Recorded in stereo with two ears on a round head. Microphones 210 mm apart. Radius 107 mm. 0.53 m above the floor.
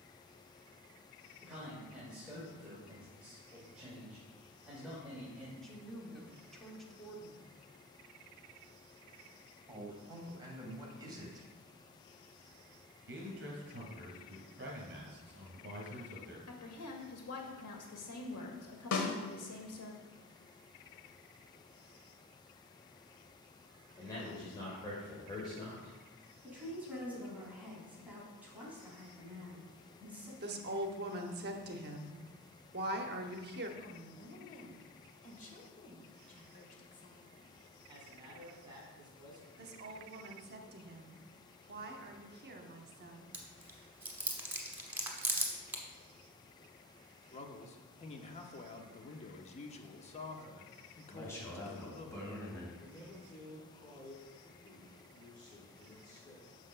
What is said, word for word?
The kind and scope of the requests will change, and not any end to you have turned toward me. Oh, Uncle Adam, what is it? Gaily dressed trumpeters with dragon masks on visors of their... After him, his wife pronounced the same words, accompanied with the same sermon. And that which is not heard, hurts not. The trees rose above our heads, about twice the height of a man. And so this old woman said to him, "Why are you here?" "Learning and children," Jack urged excitedly. As a matter of fact, this was what this old woman said to him. "Why are you here, my son?" Ruggles, hanging halfway out of the window as usual, saw her. I shall have no burn.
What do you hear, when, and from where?
1.4 s a man speaking: 5° right (ahead or behind), 2 m
5.6 s a woman speaking: centre (ahead or behind), 1.5 m
9.7 s a man speaking: 20° right (ahead or behind), 2.5 m
13.1 s a man speaking: 50° right (ahead or behind), 3 m
16.5 s a woman speaking: 70° left (ahead or behind), 1.7 m
18.9 s a snare drum: 70° left (ahead or behind), 1.2 m
24.0 s a man speaking: 20° left (ahead or behind), 2 m
26.4 s a woman speaking: 5° right (ahead or behind), 4 m
30.4 s a woman speaking: 45° right (ahead or behind), 0.9 m
33.8 s a woman speaking: 35° left (ahead or behind), 1.7 m
37.9 s a man speaking: 20° right (ahead or behind), 3.5 m
39.6 s a woman speaking: 45° right (ahead or behind), 0.9 m
43.3 s chewing: 10° right (ahead or behind), 1.0 m
47.3 s a man speaking: 30° left (ahead or behind), 0.8 m
51.1 s a man speaking: 10° left (ahead or behind), 3.5 m
52.8 s a man speaking: 20° left (ahead or behind), 1.5 m